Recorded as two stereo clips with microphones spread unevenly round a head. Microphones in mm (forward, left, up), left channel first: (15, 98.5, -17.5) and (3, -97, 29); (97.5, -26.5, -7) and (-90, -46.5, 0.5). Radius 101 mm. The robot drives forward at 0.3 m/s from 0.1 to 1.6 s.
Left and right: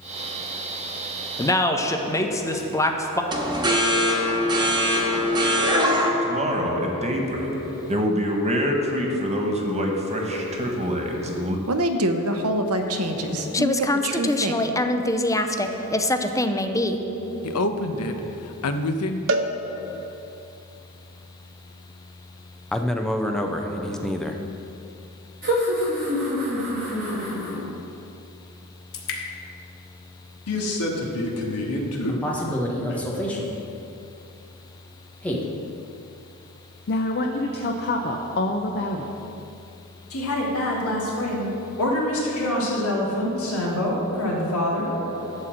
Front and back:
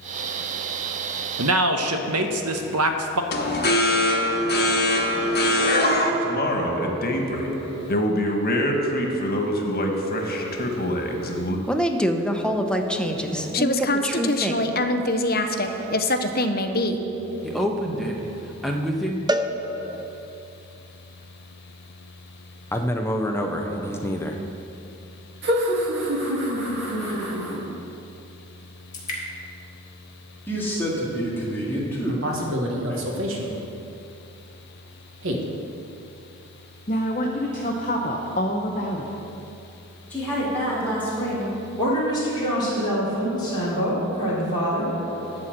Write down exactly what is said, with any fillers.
And now, shipmates, this black spot. Tomorrow at daybreak, there will be a rare treat for those who like fresh turtle eggs. When they do, the whole of life changes. She was constitutionally unenthusiastic, if such a thing may be. He opened it, and within... I've met him over and over, and he's neither. He is said to be a Canadian too. The possibility of salvation. Eight. Now I want you to tell Papa all about it. She had it bad last spring. Order Mister Jones's elephant, Sambo, cried the father.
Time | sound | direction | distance
1.4 | a man speaking | 160° left | 0.7 m
3.3 | an alarm | 30° right | 1.1 m
6.2 | a man speaking | 30° right | 1.3 m
11.7 | a woman speaking | 80° right | 0.8 m
13.5 | a woman speaking | 30° left | 0.6 m
17.4 | a woman speaking | 95° left | 0.8 m
19.3 | a cowbell | 105° right | 0.6 m
22.7 | a man speaking | 50° left | 0.6 m
25.4 | laughter | 145° right | 2.5 m
28.9 | dripping | 65° left | 1.4 m
30.5 | a man speaking | 85° left | 1.8 m
32.1 | a man speaking | 165° left | 1.5 m
36.9 | a woman speaking | 60° left | 0.7 m
40.1 | a woman speaking | 90° left | 3.5 m
41.8 | a woman speaking | 75° left | 3 m